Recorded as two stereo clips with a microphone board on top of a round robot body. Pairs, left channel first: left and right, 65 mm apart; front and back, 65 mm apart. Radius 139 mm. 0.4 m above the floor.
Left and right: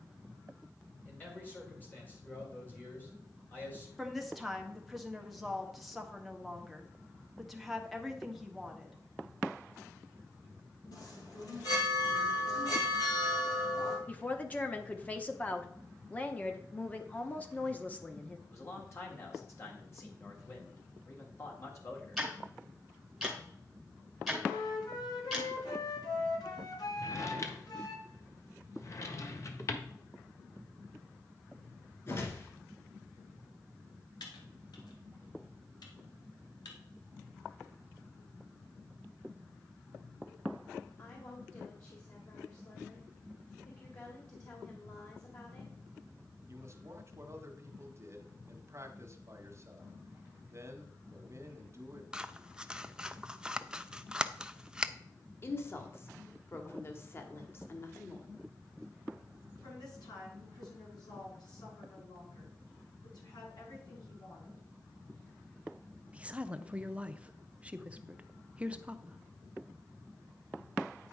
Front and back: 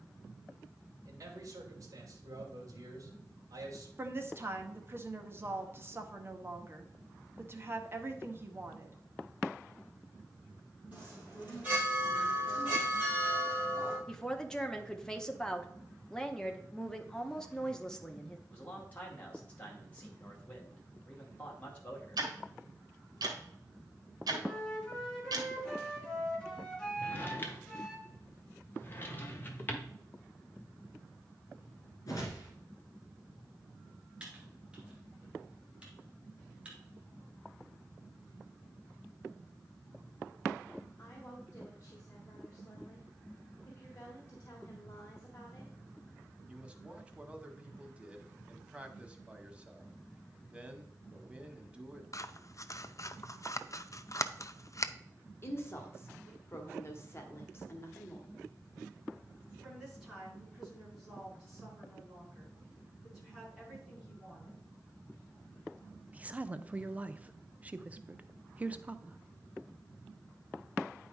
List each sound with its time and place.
1.1 s a man speaking: 150° left, 3 m
4.0 s a woman speaking: 175° right, 1.6 m
10.9 s a chime: 115° left, 3.5 m
14.1 s a woman speaking: 65° left, 1.1 m
18.5 s a man speaking: 60° left, 2 m
22.2 s ticking: straight behind, 2.5 m
24.4 s a flute: 80° left, 2 m
27.0 s a drawer: 55° left, 1.3 m
32.1 s a whoosh: 40° left, 3 m
34.2 s typing on a keyboard: 105° left, 1.6 m
41.0 s a woman speaking: 50° left, 2 m
46.5 s a man speaking: 110° right, 1.7 m
52.1 s scissors: 15° right, 0.7 m
55.4 s a woman speaking: 45° left, 1.8 m
59.6 s a woman speaking: 95° left, 5 m
66.1 s a woman speaking: 140° right, 0.9 m